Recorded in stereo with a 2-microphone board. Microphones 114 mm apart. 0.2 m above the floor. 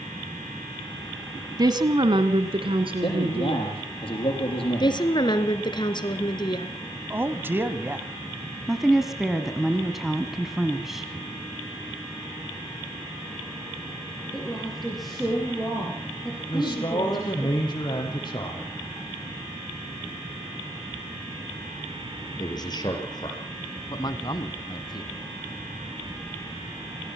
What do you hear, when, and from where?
1.6 s a woman speaking: 35° right (ahead or behind), 1.2 m; by 3.7 s 55° right (ahead or behind), 3 m
3.0 s a man speaking: 55° left (ahead or behind), 6.5 m
4.8 s a woman speaking: 45° left (ahead or behind), 2.5 m
7.1 s a man speaking: 20° right (ahead or behind), 1.3 m
8.7 s a woman speaking: centre (ahead or behind), 1.5 m
14.3 s a woman speaking: centre (ahead or behind), 6.5 m
16.5 s a man speaking: 40° left (ahead or behind), 7 m
22.4 s a man speaking: 40° left (ahead or behind), 4.5 m
23.9 s a man speaking: 40° left (ahead or behind), 1.5 m